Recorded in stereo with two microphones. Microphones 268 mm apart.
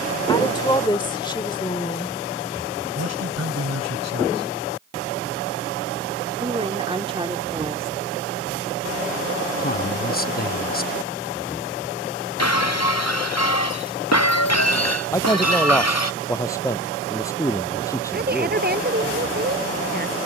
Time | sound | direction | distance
0.3 | a woman speaking | 15° left (ahead or behind) | ?
3.0 | a man speaking | 70° right (ahead or behind) | ?
6.4 | a woman speaking | 20° right (ahead or behind) | ?
9.6 | a man speaking | 35° left (ahead or behind) | ?
12.4 | breaking glass | 70° left (ahead or behind) | ?
15.1 | a man speaking | 10° left (ahead or behind) | ?
18.1 | a woman speaking | 35° right (ahead or behind) | ?